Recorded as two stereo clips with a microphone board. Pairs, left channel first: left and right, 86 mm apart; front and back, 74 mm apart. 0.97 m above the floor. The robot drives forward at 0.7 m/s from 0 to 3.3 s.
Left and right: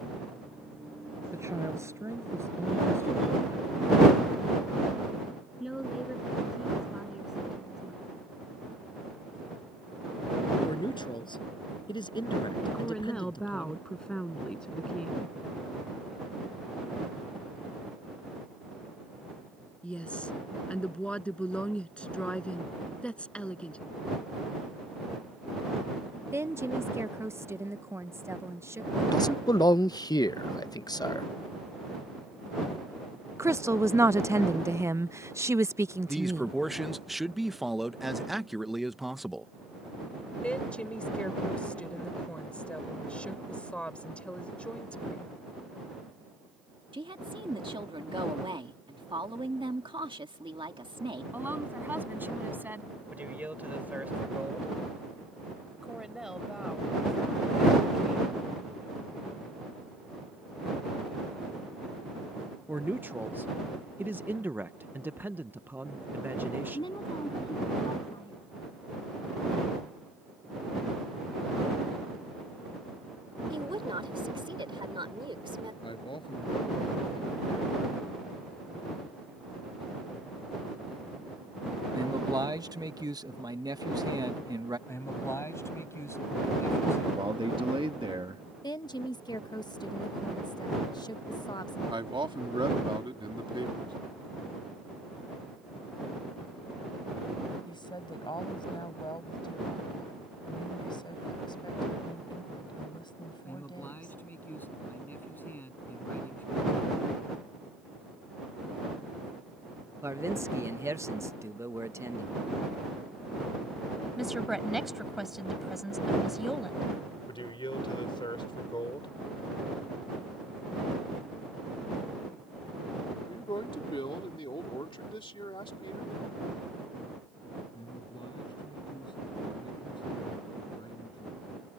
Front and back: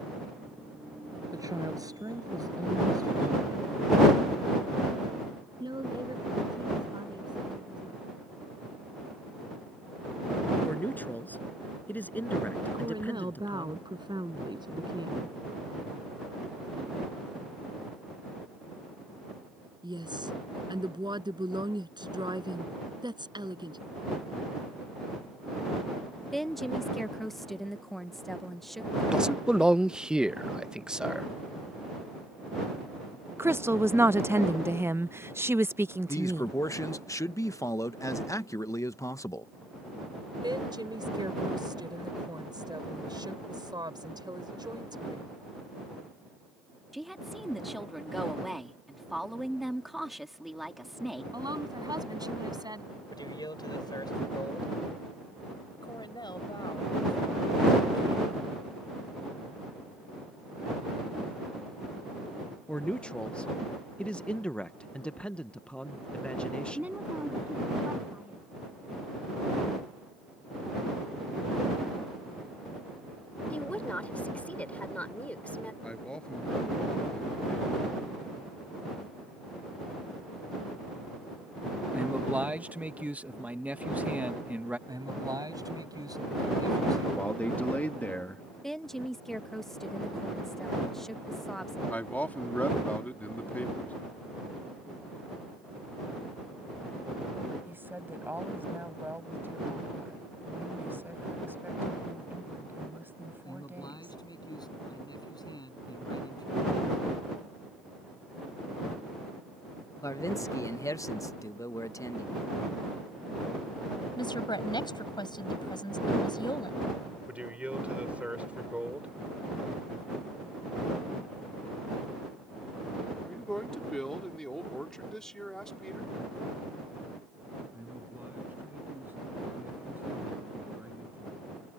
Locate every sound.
1.3 s a woman speaking: 145° right
5.6 s a woman speaking: 170° right
10.6 s a man speaking: 65° left
12.7 s a woman speaking: 175° left
19.8 s a woman speaking: 170° left
26.3 s a woman speaking: 85° right
29.1 s a man speaking: 105° left
33.4 s a woman speaking: 135° right
36.1 s a man speaking: straight ahead
40.4 s a woman speaking: 170° left
46.9 s a woman speaking: 90° right
51.3 s a woman speaking: 155° right
53.1 s a man speaking: 20° right
55.8 s a woman speaking: 5° right
62.7 s a man speaking: 55° right
66.7 s a woman speaking: 110° left
73.5 s a woman speaking: 70° right
75.8 s a man speaking: 75° left
81.9 s a man speaking: 115° right
84.9 s a man speaking: 150° left
87.1 s a man speaking: 70° right
88.6 s a woman speaking: 85° left
91.9 s a man speaking: 70° right
97.7 s a woman speaking: 120° left
103.5 s a man speaking: 25° left
110.0 s a man speaking: 35° right
114.2 s a woman speaking: straight ahead
117.3 s a man speaking: 110° left
123.2 s a man speaking: 80° left
127.7 s a man speaking: 115° left